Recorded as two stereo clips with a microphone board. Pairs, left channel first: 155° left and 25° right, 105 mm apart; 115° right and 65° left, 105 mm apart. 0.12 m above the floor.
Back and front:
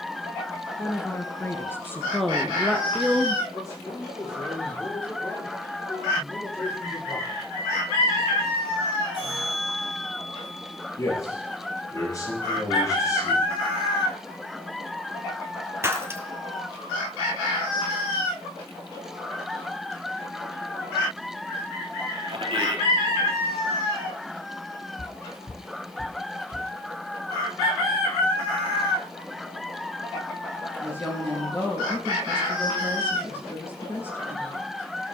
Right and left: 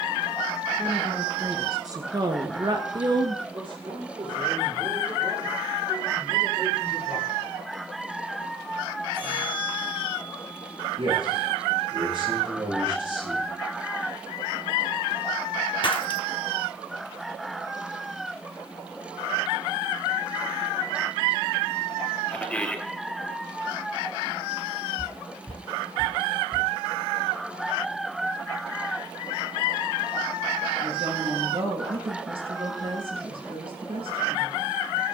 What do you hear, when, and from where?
0.8 s a woman speaking: 100° left, 1.5 m
2.1 s a woman speaking: 75° left, 1.6 m
3.5 s a man speaking: 105° left, 10 m
9.1 s a bell: 130° left, 8 m
11.0 s a man speaking: 100° left, 9 m
15.8 s breaking glass: 85° right, 1.7 m
22.3 s a man speaking: 40° right, 2.5 m
25.0 s footsteps: 175° right, 0.8 m; by 26.7 s 115° right, 1.2 m
30.8 s a woman speaking: 90° left, 7.5 m